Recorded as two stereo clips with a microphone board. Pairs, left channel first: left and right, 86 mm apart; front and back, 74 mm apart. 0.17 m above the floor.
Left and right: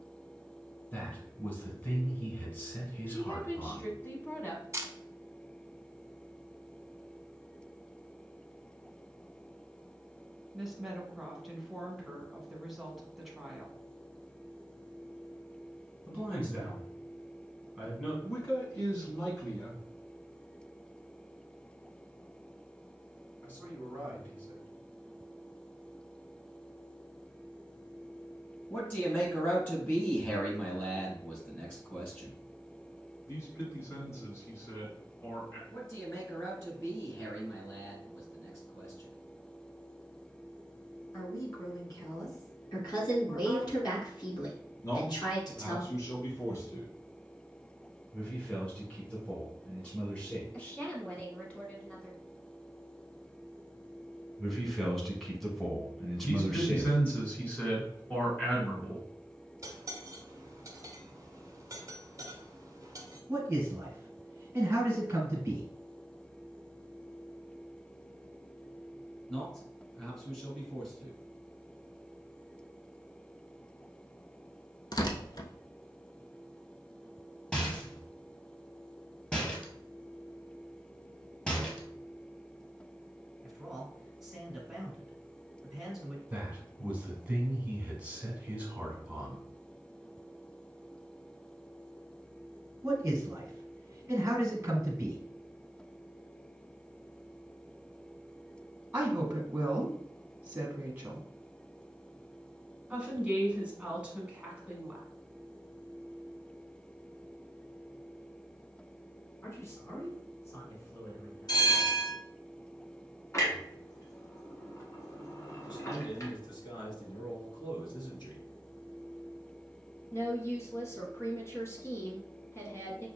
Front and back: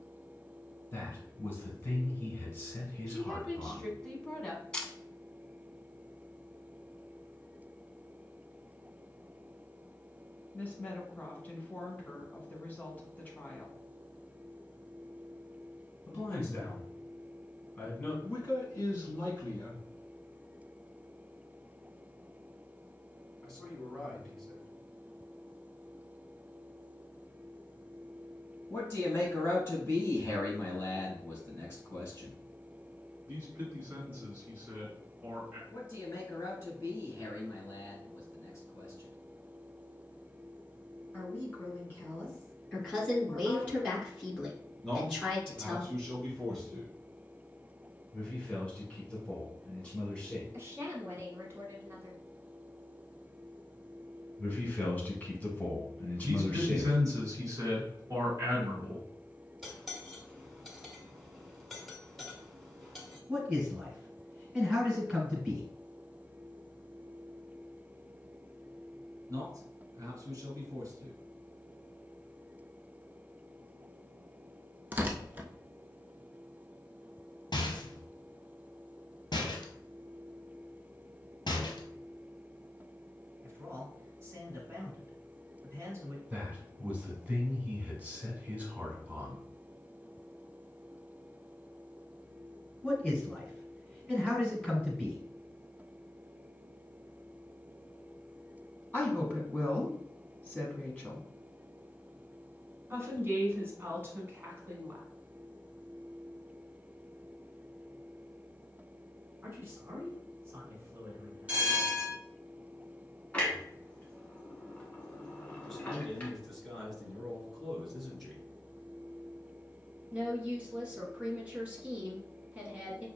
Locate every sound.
0.9 s a man speaking: 35° left, 1.3 m
3.1 s a woman speaking: 70° left, 1.1 m
4.7 s a camera shutter: 70° right, 0.6 m
10.5 s a woman speaking: 5° right, 1.0 m
16.1 s a man speaking: 40° left, 1.4 m
18.2 s a man speaking: 50° left, 2.5 m
23.4 s a man speaking: 75° left, 1.7 m
28.7 s a man speaking: 40° left, 1.9 m
33.3 s a man speaking: 125° left, 2 m
35.7 s a man speaking: 45° left, 2.0 m
41.1 s a woman speaking: 55° left, 2 m
42.7 s a woman speaking: 75° left, 2 m
44.8 s a man speaking: 85° left, 1.2 m
48.1 s a man speaking: 45° left, 1.1 m
50.5 s a woman speaking: 160° left, 1.3 m
54.4 s a man speaking: 10° left, 1.1 m
56.2 s a man speaking: 155° left, 1.8 m
59.6 s cutlery clinking: 90° right, 0.9 m
63.3 s a man speaking: 120° right, 1.7 m
69.3 s a man speaking: 175° left, 1.6 m
74.9 s tearing paper: 115° left, 0.6 m
77.5 s a rattle: 10° left, 0.8 m
83.4 s a man speaking: 175° right, 1.5 m
86.3 s a man speaking: 140° right, 1.2 m
92.8 s a man speaking: 80° right, 1.3 m
98.9 s a woman speaking: 50° right, 1.2 m
102.9 s a woman speaking: 155° right, 1.2 m
109.4 s a man speaking: 130° left, 1.6 m
111.5 s a bell: 110° left, 1.8 m
113.3 s a clunk: 65° left, 1.0 m
115.6 s a man speaking: 85° left, 2.0 m
120.1 s a woman speaking: 120° left, 1.2 m